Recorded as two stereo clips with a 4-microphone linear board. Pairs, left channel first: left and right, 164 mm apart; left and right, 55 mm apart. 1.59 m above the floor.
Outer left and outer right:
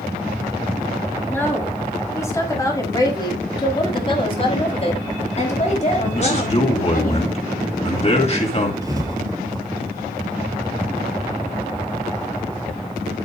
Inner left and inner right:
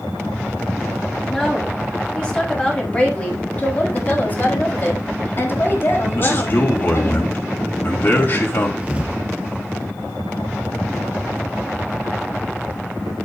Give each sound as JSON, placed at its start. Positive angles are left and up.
{"t": 1.3, "sound": "a woman speaking", "side_deg": 10, "distance_m": 4.5}
{"t": 6.1, "sound": "a man speaking", "side_deg": 40, "distance_m": 4.5}
{"t": 8.8, "sound": "a thud", "side_deg": -20, "distance_m": 1.8}